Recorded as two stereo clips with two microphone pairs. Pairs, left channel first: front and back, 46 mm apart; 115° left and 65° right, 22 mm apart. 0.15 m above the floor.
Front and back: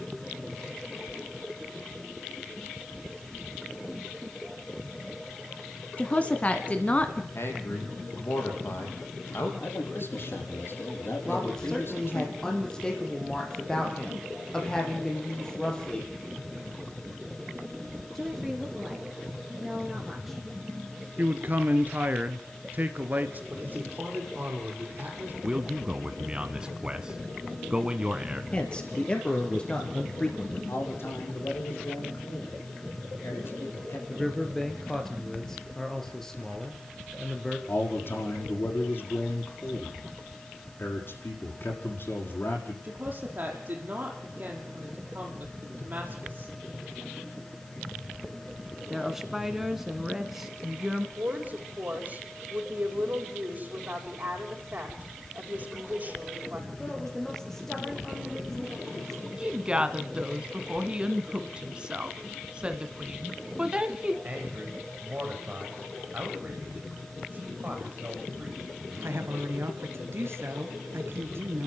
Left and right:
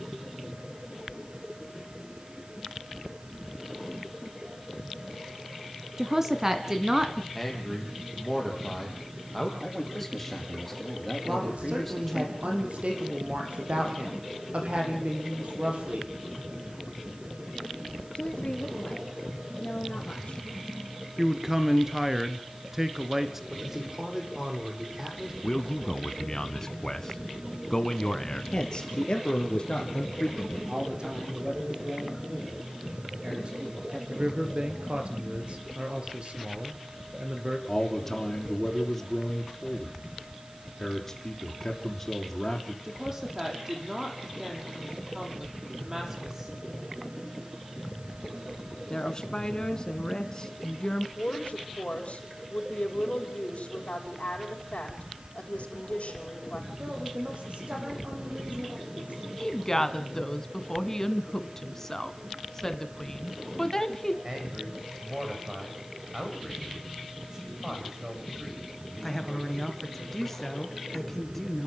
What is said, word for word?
Jehoshaphat did not. Angry, mortified, out. Robert certainly had unmistakable marks about him of having been used roughly. Chemistry looking like? No, not much. He would come in tired, take a light. It's a potted bottle of the Atlas. Will you go with me on this quest? Go in your air. Hence, the emperor was not unfrequently all the time letting his young riverbank cottonwoods are also small, and the bird all the time the weather was growing colder. Eric's people kept themselves wrapped. Jehoshaphat did not again come to Damascus. There are spiders and rats and germs. Words, of course, would be of little use without the added effect of his condition reflected. Well, with the most stubborn, unreasonable haste. He gathered those before he unhooked himself, said the queen. For then he angry, mortified, outraged, his heart felt free. I have already offered to do so, but you do not.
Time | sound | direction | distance
6.0 | a woman speaking | 20° right | 1.8 m
7.3 | a man speaking | 25° left | 6 m
9.6 | a man speaking | 30° left | 5.5 m
11.2 | a woman speaking | 75° right | 5.5 m
18.1 | a woman speaking | 90° left | 2.5 m
21.2 | a man speaking | 135° right | 2 m
23.5 | a man speaking | 130° right | 7 m
25.4 | a man speaking | 135° left | 1.1 m
28.5 | a man speaking | 65° left | 3 m
30.7 | a man speaking | 30° right | 7.5 m
34.1 | a man speaking | 80° right | 3.5 m
37.7 | a man speaking | 35° left | 5.5 m
42.8 | a woman speaking | 130° right | 7 m
48.9 | a woman speaking | 100° left | 1.5 m
51.2 | a woman speaking | 130° left | 5.5 m
56.7 | a woman speaking | 80° right | 8.5 m
59.4 | a woman speaking | 150° left | 1.7 m
64.2 | a man speaking | 125° right | 8.5 m
69.0 | a woman speaking | 170° right | 2.5 m